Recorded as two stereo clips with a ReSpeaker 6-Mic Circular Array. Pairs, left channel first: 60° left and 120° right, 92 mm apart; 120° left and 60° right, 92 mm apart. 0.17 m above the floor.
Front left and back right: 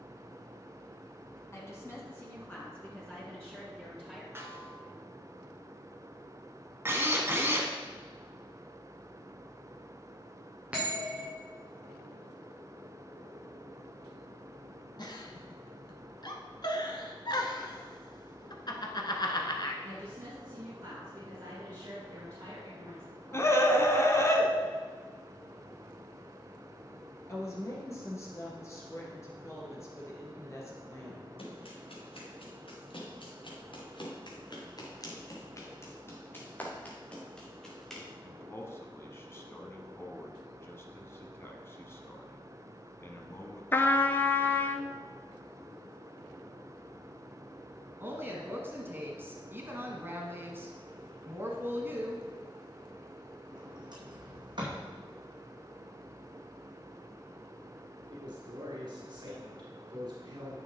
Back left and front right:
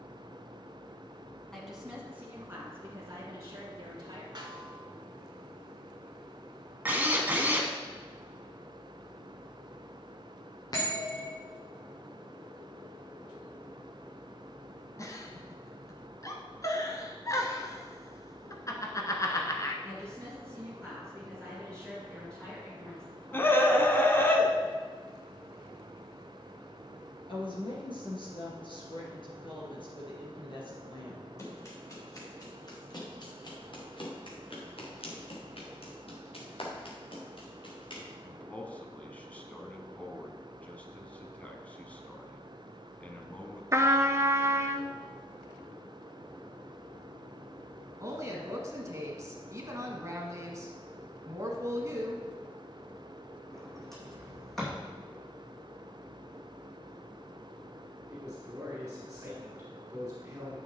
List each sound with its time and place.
1.5 s a woman speaking: 40° left, 1.3 m; by 4.2 s 30° right, 2.5 m
4.3 s a snare drum: 65° right, 1.2 m
6.8 s a drill: 105° right, 1.1 m
10.7 s a bell: 165° left, 4 m
15.0 s a giggle: 75° left, 1.0 m
19.8 s a woman speaking: 165° right, 3 m
23.3 s a scream: 80° left, 1.1 m
27.3 s a woman speaking: 115° left, 3 m
31.4 s running footsteps: 65° left, 3.5 m; by 38.0 s 145° left, 3 m
38.2 s a man speaking: 65° left, 1.1 m
43.7 s a trumpet: 5° right, 0.6 m
48.0 s a woman speaking: 75° right, 1.5 m
53.5 s a sliding door: 155° right, 2.5 m
58.1 s a man speaking: 125° right, 2 m